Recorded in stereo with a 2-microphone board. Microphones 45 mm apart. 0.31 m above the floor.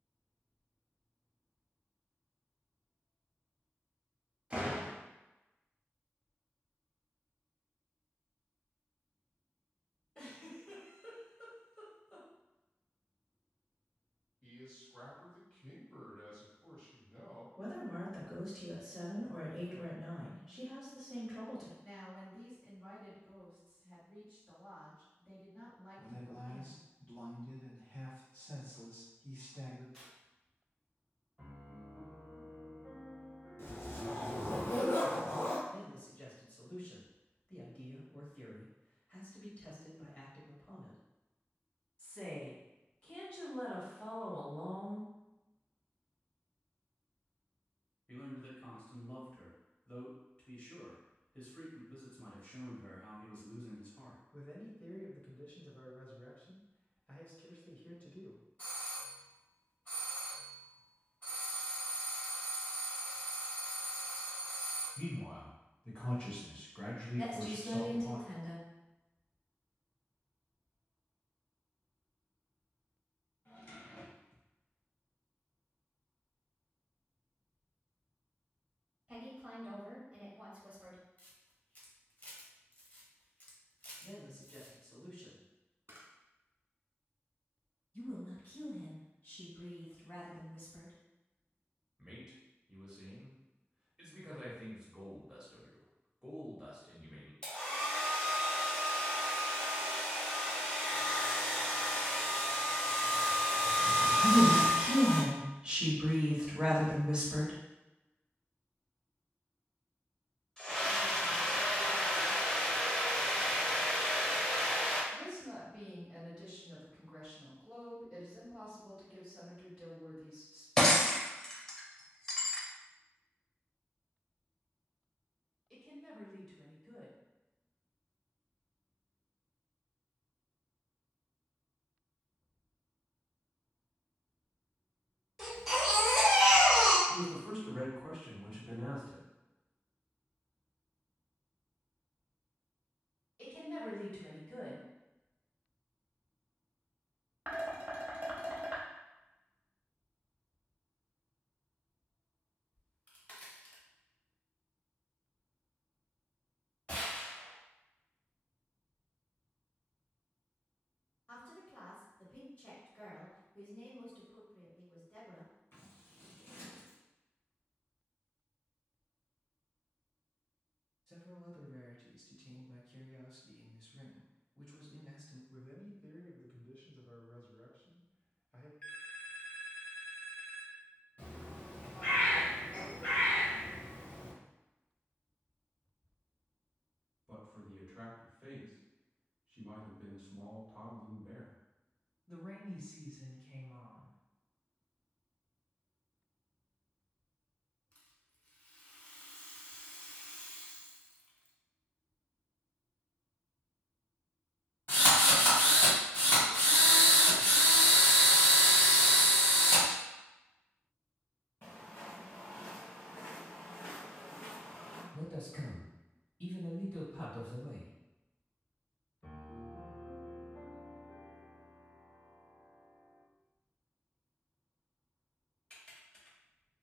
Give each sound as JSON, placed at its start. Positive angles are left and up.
{"t": 4.5, "sound": "a door slam", "side_deg": -30, "distance_m": 0.9}
{"t": 10.2, "sound": "a giggle", "side_deg": 20, "distance_m": 1.0}
{"t": 14.4, "sound": "a man speaking", "side_deg": 20, "distance_m": 1.9}
{"t": 17.6, "sound": "a woman speaking", "side_deg": -5, "distance_m": 1.2}
{"t": 21.8, "sound": "a woman speaking", "side_deg": 20, "distance_m": 1.7}
{"t": 26.0, "sound": "a man speaking", "side_deg": 30, "distance_m": 1.7}
{"t": 29.9, "sound": "tearing paper", "side_deg": 15, "distance_m": 1.8}
{"t": 31.4, "sound": "a piano", "side_deg": -20, "distance_m": 1.5}
{"t": 33.6, "sound": "a zipper", "side_deg": 70, "distance_m": 0.8}
{"t": 35.7, "sound": "a man speaking", "side_deg": 35, "distance_m": 1.1}
{"t": 42.0, "sound": "a woman speaking", "side_deg": 25, "distance_m": 1.6}
{"t": 48.1, "sound": "a man speaking", "side_deg": 30, "distance_m": 1.1}
{"t": 54.3, "sound": "a man speaking", "side_deg": 35, "distance_m": 1.0}
{"t": 58.6, "sound": "a doorbell", "side_deg": 35, "distance_m": 1.7}
{"t": 65.0, "sound": "a man speaking", "side_deg": 20, "distance_m": 1.0}
{"t": 67.2, "sound": "a woman speaking", "side_deg": 15, "distance_m": 1.9}
{"t": 73.5, "sound": "a drawer", "side_deg": 45, "distance_m": 0.7}
{"t": 79.1, "sound": "a woman speaking", "side_deg": -30, "distance_m": 1.1}
{"t": 81.2, "sound": "a camera shutter", "side_deg": 35, "distance_m": 0.7}
{"t": 84.0, "sound": "a man speaking", "side_deg": 30, "distance_m": 1.1}
{"t": 85.9, "sound": "a camera shutter", "side_deg": -70, "distance_m": 0.6}
{"t": 87.9, "sound": "a woman speaking", "side_deg": 50, "distance_m": 1.5}
{"t": 92.0, "sound": "a man speaking", "side_deg": -20, "distance_m": 0.9}
{"t": 97.4, "sound": "a hair dryer", "side_deg": 20, "distance_m": 1.0}
{"t": 104.2, "sound": "a woman speaking", "side_deg": -20, "distance_m": 0.9}
{"t": 110.6, "sound": "a scream", "side_deg": 10, "distance_m": 0.9}
{"t": 115.1, "sound": "a woman speaking", "side_deg": -5, "distance_m": 1.6}
{"t": 120.8, "sound": "breaking glass", "side_deg": 15, "distance_m": 0.5}
{"t": 125.7, "sound": "a woman speaking", "side_deg": 0, "distance_m": 1.0}
{"t": 135.4, "sound": "a baby crying", "side_deg": -5, "distance_m": 0.9}
{"t": 137.1, "sound": "a man speaking", "side_deg": 5, "distance_m": 1.8}
{"t": 143.4, "sound": "a woman speaking", "side_deg": 40, "distance_m": 1.8}
{"t": 147.5, "sound": "dishes clattering", "side_deg": -40, "distance_m": 0.8}
{"t": 152.7, "sound": "a crack", "side_deg": 35, "distance_m": 0.7}
{"t": 156.9, "sound": "a gunshot", "side_deg": 30, "distance_m": 1.4}
{"t": 161.3, "sound": "a woman speaking", "side_deg": 30, "distance_m": 1.3}
{"t": 165.7, "sound": "scissors", "side_deg": 55, "distance_m": 1.4}
{"t": 171.1, "sound": "a man speaking", "side_deg": 10, "distance_m": 1.0}
{"t": 175.5, "sound": "a man speaking", "side_deg": 40, "distance_m": 1.0}
{"t": 178.8, "sound": "a phone ringing", "side_deg": 30, "distance_m": 0.8}
{"t": 181.2, "sound": "a bird", "side_deg": 40, "distance_m": 1.2}
{"t": 187.3, "sound": "a man speaking", "side_deg": -20, "distance_m": 1.3}
{"t": 192.3, "sound": "a woman speaking", "side_deg": 15, "distance_m": 0.9}
{"t": 197.9, "sound": "a rattle", "side_deg": 35, "distance_m": 0.7}
{"t": 204.9, "sound": "a drill", "side_deg": 50, "distance_m": 1.5}
{"t": 211.6, "sound": "footsteps", "side_deg": 55, "distance_m": 2.0}
{"t": 215.1, "sound": "a man speaking", "side_deg": 35, "distance_m": 1.5}
{"t": 219.2, "sound": "a piano", "side_deg": 75, "distance_m": 1.5}
{"t": 225.7, "sound": "typing on a keyboard", "side_deg": 20, "distance_m": 0.8}